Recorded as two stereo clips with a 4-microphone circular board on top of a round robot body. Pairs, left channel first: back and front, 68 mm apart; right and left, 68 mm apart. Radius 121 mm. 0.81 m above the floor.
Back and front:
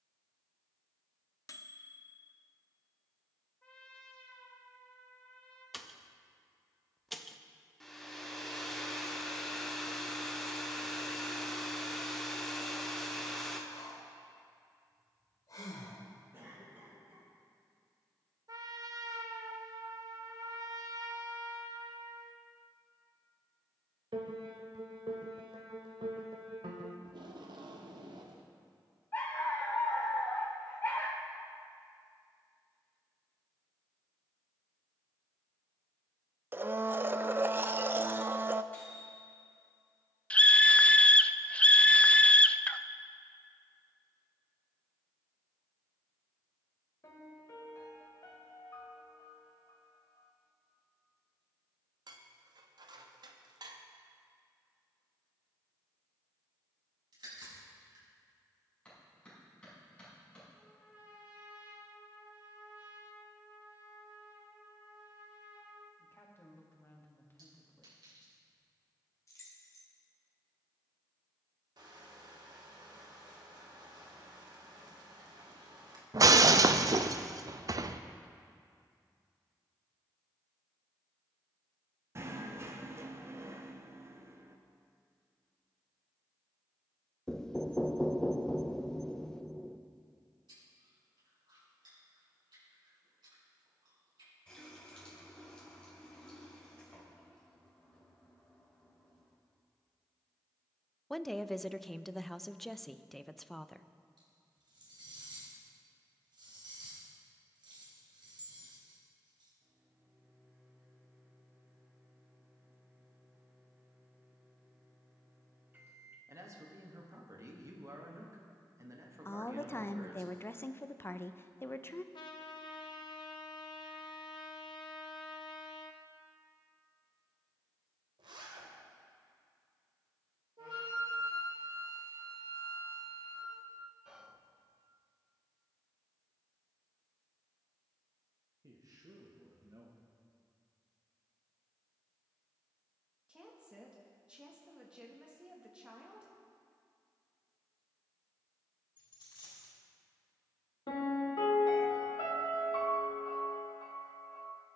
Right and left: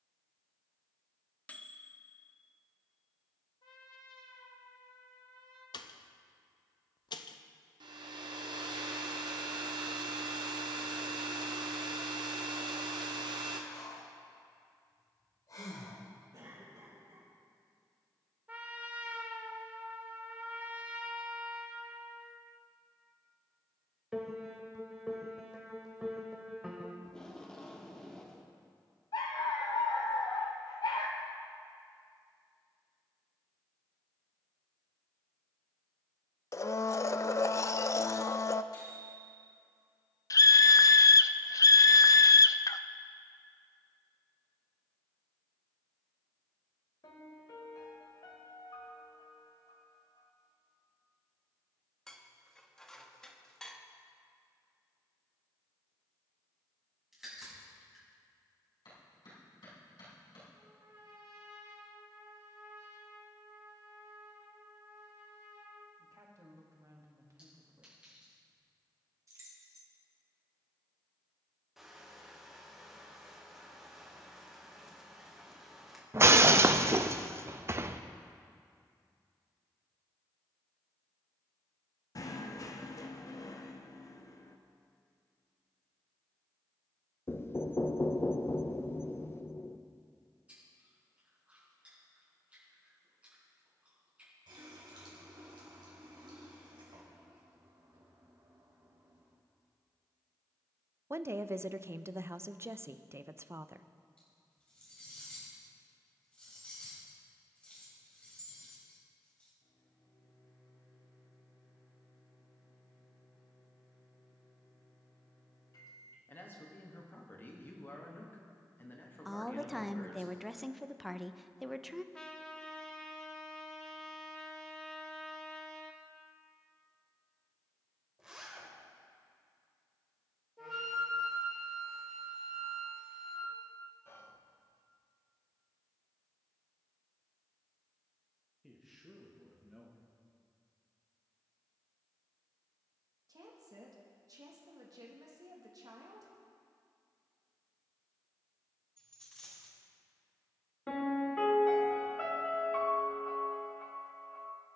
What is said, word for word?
The captain looked round him attentively. One day a visitor came to the house of Jesse, David's father. And as for being her property, you are a Nook, and the natural all guardian the time of all birds. They were dressing for the party. They were trying. He surely would have known. Chance it? Chance the legitimacy of the child?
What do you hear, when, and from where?
1.5 s a microwave: 155° right, 0.8 m
3.6 s a trumpet: 105° right, 1.4 m
5.7 s a pop: 90° right, 0.6 m
7.8 s a hair dryer: 95° left, 0.7 m
13.7 s breathing: 135° right, 1.2 m
16.3 s a cough: 55° left, 5.5 m
18.5 s a trumpet: 25° left, 1.3 m
24.1 s a piano: 5° left, 0.8 m
27.0 s tape being pulled: 10° right, 1.1 m
29.1 s a dog barking: 115° right, 0.7 m
36.5 s a blender: 55° right, 0.5 m
38.7 s a microwave: 110° right, 5 m
40.3 s a scream: 110° right, 0.6 m
47.0 s a piano: 130° right, 1.3 m
52.1 s dishes clattering: 10° right, 1.1 m
57.1 s a crack: 5° left, 5.5 m
58.9 s a clap: 105° right, 5.5 m
60.5 s a trumpet: 70° left, 3.5 m
66.0 s a woman speaking: 125° left, 2 m
67.4 s a clink: 15° left, 5.5 m
69.3 s keys jangling: 135° left, 1.9 m
71.8 s crushing: 5° left, 2.5 m
76.1 s breaking glass: 35° left, 0.6 m
82.2 s knocking: 50° right, 0.8 m
87.3 s knocking: 105° right, 0.8 m
90.5 s chewing: 20° left, 5 m
94.5 s a running tap: 105° left, 3 m
101.1 s a woman speaking: 95° left, 0.6 m
104.2 s cutlery clinking: 15° right, 2.5 m
109.6 s a microwave: 60° right, 1.8 m
116.3 s a man speaking: 35° right, 2.0 m
119.2 s a woman speaking: 175° left, 0.7 m
122.1 s a trumpet: 170° right, 0.8 m
128.2 s a zipper: 10° left, 1.5 m
130.6 s a flute: straight ahead, 3.5 m
134.1 s whispering: 70° right, 1.2 m
138.6 s a man speaking: straight ahead, 1.4 m
143.3 s a woman speaking: 75° left, 1.6 m
149.0 s a dropped coin: 170° right, 3.5 m
150.9 s a piano: 165° right, 1.4 m